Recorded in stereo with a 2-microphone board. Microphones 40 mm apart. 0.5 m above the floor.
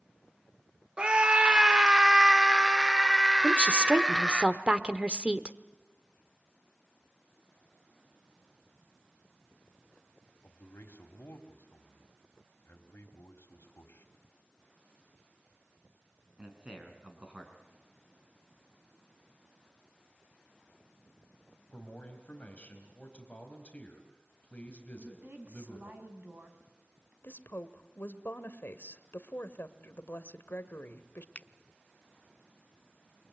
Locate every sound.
1.0 s a scream: 25° right (ahead or behind), 0.8 m; by 4.4 s 5° right (ahead or behind), 2 m
3.4 s a woman speaking: 30° right (ahead or behind), 1.1 m
10.4 s a man speaking: 70° left (ahead or behind), 2.5 m
16.4 s a man speaking: 20° right (ahead or behind), 5 m
21.7 s a man speaking: 30° left (ahead or behind), 3.5 m
24.9 s a woman speaking: 55° right (ahead or behind), 4 m
27.2 s a woman speaking: 60° left (ahead or behind), 1.6 m
31.4 s a finger snap: 40° left (ahead or behind), 0.5 m